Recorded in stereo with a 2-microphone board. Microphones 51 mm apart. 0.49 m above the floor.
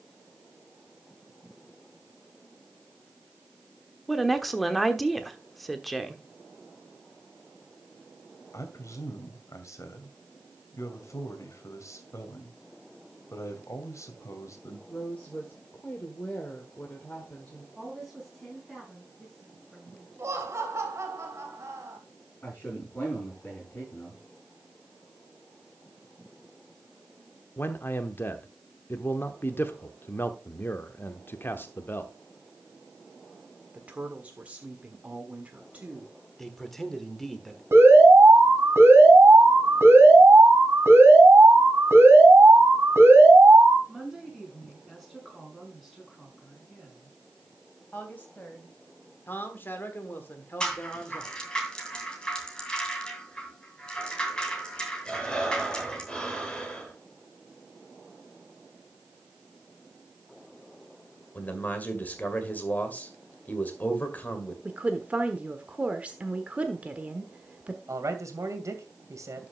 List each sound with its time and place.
4.1 s a woman speaking: centre (ahead or behind), 1.0 m
8.5 s a man speaking: 70° left (ahead or behind), 1.9 m
14.9 s a woman speaking: 30° left (ahead or behind), 1.4 m
17.8 s a woman speaking: centre (ahead or behind), 4.5 m
20.2 s laughter: 60° right (ahead or behind), 3 m
22.4 s a man speaking: 40° left (ahead or behind), 7 m
27.6 s a man speaking: 40° left (ahead or behind), 0.8 m
33.7 s a woman speaking: 25° right (ahead or behind), 1.6 m
36.4 s a man speaking: 5° left (ahead or behind), 1.4 m
37.7 s an alarm: 50° right (ahead or behind), 4.5 m
43.9 s a woman speaking: centre (ahead or behind), 5.5 m
47.9 s a woman speaking: 30° left (ahead or behind), 3 m
49.3 s a man speaking: 40° left (ahead or behind), 1.7 m
50.6 s a rattle: 15° left (ahead or behind), 2.5 m
55.0 s breathing: 15° left (ahead or behind), 5 m
61.4 s a man speaking: 30° left (ahead or behind), 1.9 m
64.7 s a woman speaking: 25° right (ahead or behind), 1.1 m
67.9 s a man speaking: 70° right (ahead or behind), 2 m